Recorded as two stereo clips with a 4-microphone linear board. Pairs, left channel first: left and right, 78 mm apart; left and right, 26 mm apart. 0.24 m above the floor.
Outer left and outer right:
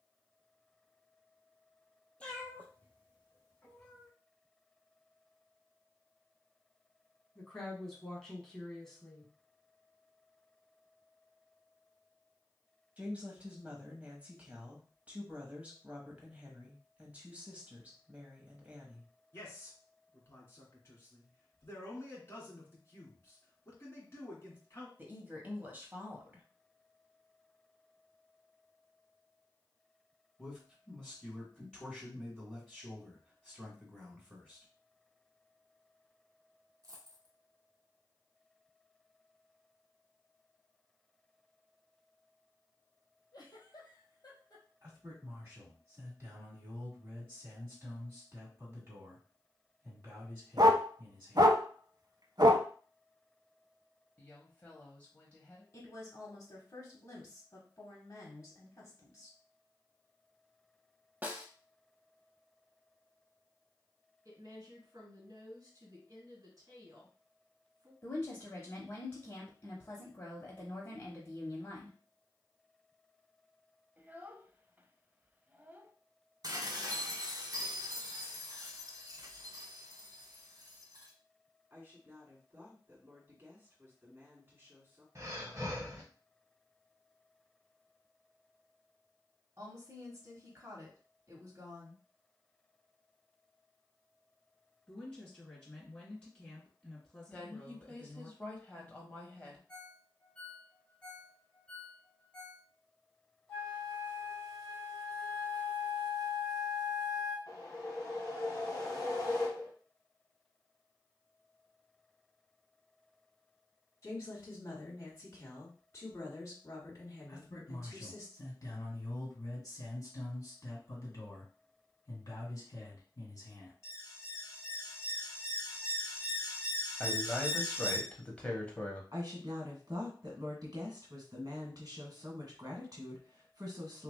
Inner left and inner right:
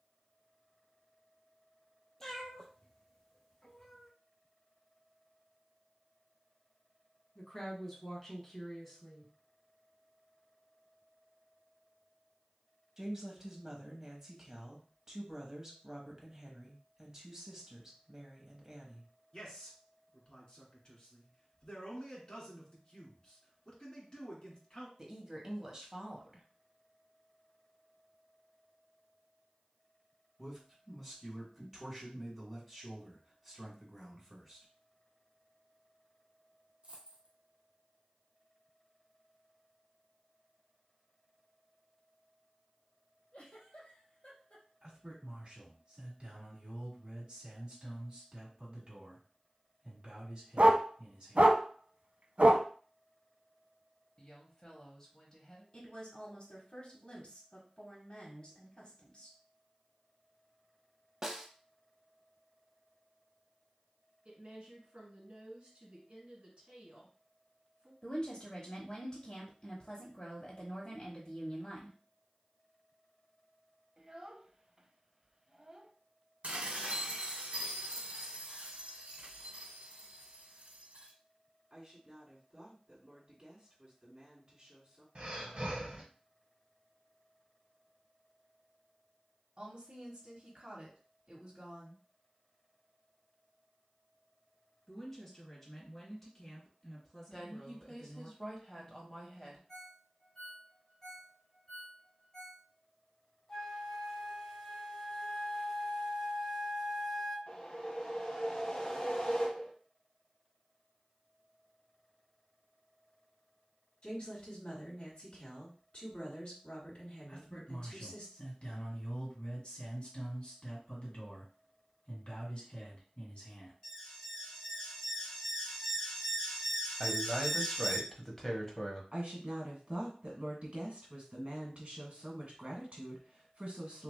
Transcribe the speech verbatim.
The crowd was watching curiously. James left his mother, Nancy Kell, two brothers, Robert and Henry, and two sisters, Mary and Annie. Yes, replied Sucker tersely. There are only a dozen of the cubes. What can they do against Count... The eager English followed. With muscular contortion made the left shoulder strike the ground first. Cuthbert Marshall sat down on the old red sandstone step of the door and bowed his head in his hand. The young fellows went ahead. It was almost their first glimpse of foreign manners and customs. It measured from the nose to the end of the tail. The Winchester Regiment went into camp in a pleasant grove at the northern end of the Union line. Hello? I should not have thought that Lord De Guest was the man to show so... Almost the instant he caught it, it was gone. The Winchester Regiment went into camp in a pleasant then grove. Then he placed his right hand on my head. James left his mother, Nancy Kell, two brothers, Robert and Henry, Cuthbert and Marshall two sisters. Sat down on the old red sandstone step of the door and bowed his head in his hand. I deny this right to the territorial. I should not have thought that Lord De Guest was the man to show so much gratitude for so slow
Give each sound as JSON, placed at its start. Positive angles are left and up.
{"t": 2.2, "sound": "a cat meowing", "side_deg": 15, "distance_m": 0.9}
{"t": 7.3, "sound": "a woman speaking", "side_deg": 5, "distance_m": 1.7}
{"t": 13.0, "sound": "a woman speaking", "side_deg": -20, "distance_m": 1.1}
{"t": 19.3, "sound": "a man speaking", "side_deg": 35, "distance_m": 2.0}
{"t": 25.0, "sound": "a woman speaking", "side_deg": -25, "distance_m": 1.1}
{"t": 30.4, "sound": "a man speaking", "side_deg": 5, "distance_m": 1.9}
{"t": 36.8, "sound": "a dropped coin", "side_deg": -45, "distance_m": 1.6}
{"t": 43.3, "sound": "a giggle", "side_deg": 60, "distance_m": 1.8}
{"t": 44.8, "sound": "a man speaking", "side_deg": -30, "distance_m": 2.0}
{"t": 50.6, "sound": "a dog barking", "side_deg": -55, "distance_m": 0.6}
{"t": 54.2, "sound": "a woman speaking", "side_deg": 20, "distance_m": 1.0}
{"t": 55.7, "sound": "a woman speaking", "side_deg": 40, "distance_m": 1.2}
{"t": 61.2, "sound": "a snare drum", "side_deg": -20, "distance_m": 0.8}
{"t": 64.2, "sound": "a woman speaking", "side_deg": -45, "distance_m": 2.5}
{"t": 68.0, "sound": "a woman speaking", "side_deg": 30, "distance_m": 1.0}
{"t": 74.0, "sound": "a child speaking", "side_deg": -25, "distance_m": 0.6}
{"t": 76.4, "sound": "dishes clattering", "side_deg": -55, "distance_m": 1.1}
{"t": 81.7, "sound": "a woman speaking", "side_deg": -30, "distance_m": 2.5}
{"t": 85.2, "sound": "breathing", "side_deg": -40, "distance_m": 1.3}
{"t": 89.6, "sound": "a woman speaking", "side_deg": -30, "distance_m": 1.2}
{"t": 94.9, "sound": "a woman speaking", "side_deg": 15, "distance_m": 2.5}
{"t": 97.3, "sound": "a woman speaking", "side_deg": 20, "distance_m": 1.3}
{"t": 99.7, "sound": "a ringtone", "side_deg": 20, "distance_m": 1.2}
{"t": 103.5, "sound": "a flute", "side_deg": 25, "distance_m": 2.5}
{"t": 107.5, "sound": "a whoosh", "side_deg": 50, "distance_m": 1.9}
{"t": 114.0, "sound": "a woman speaking", "side_deg": 40, "distance_m": 3.0}
{"t": 117.3, "sound": "a man speaking", "side_deg": 40, "distance_m": 2.5}
{"t": 123.8, "sound": "an alarm", "side_deg": 35, "distance_m": 3.0}
{"t": 127.0, "sound": "a man speaking", "side_deg": 15, "distance_m": 1.0}
{"t": 129.1, "sound": "a woman speaking", "side_deg": -50, "distance_m": 1.8}